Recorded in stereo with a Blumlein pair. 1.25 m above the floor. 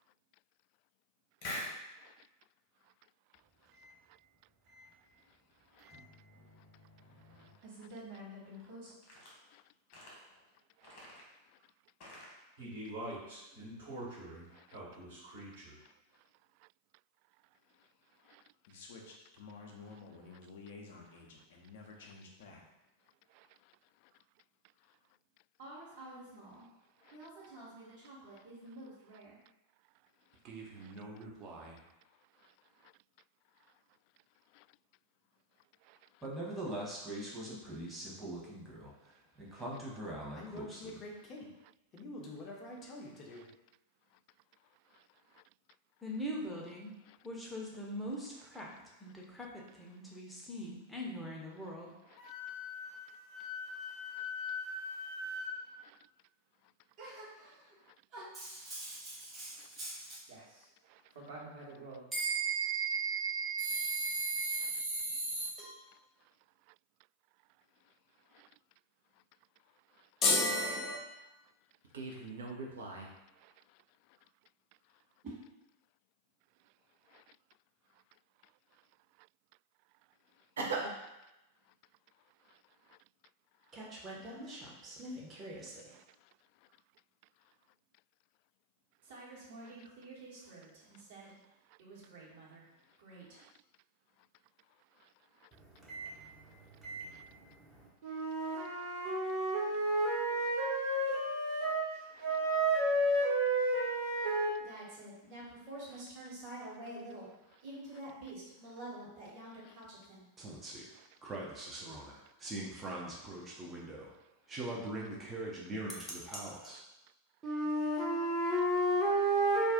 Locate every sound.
1.4 s a hiss: 45° left, 0.9 m
3.3 s a microwave: 35° right, 1.2 m
7.6 s a woman speaking: 45° right, 1.4 m
9.0 s a crack: 45° left, 1.0 m
12.6 s a man speaking: 60° right, 1.2 m
18.7 s a man speaking: 55° left, 0.5 m
25.6 s a woman speaking: 50° right, 0.9 m
30.3 s a man speaking: 40° right, 0.7 m
36.2 s a man speaking: 10° right, 0.9 m
40.3 s a man speaking: 30° left, 0.7 m
46.0 s a woman speaking: 5° left, 0.7 m
52.2 s a flute: 30° left, 0.7 m
57.0 s a gasp: 40° right, 0.8 m
58.3 s cutlery clinking: 20° right, 1.0 m
60.3 s a man speaking: 55° right, 1.1 m
62.1 s a bell: 20° right, 0.9 m
63.6 s a bell: 70° right, 0.8 m
65.6 s a cowbell: 15° left, 0.8 m
70.2 s a chime: 25° left, 0.5 m
71.8 s a man speaking: 65° right, 0.6 m
75.2 s a whoosh: 35° right, 1.3 m
80.6 s a cough: 65° right, 0.5 m
83.7 s a woman speaking: 25° right, 0.8 m
89.0 s a woman speaking: 55° right, 1.1 m
95.5 s a microwave: 15° right, 0.7 m
98.0 s a flute: 50° right, 1.1 m
104.6 s a woman speaking: 45° right, 1.2 m
110.4 s a man speaking: 20° right, 0.5 m
115.9 s dishes clattering: 15° left, 0.6 m
117.4 s a flute: 15° right, 0.7 m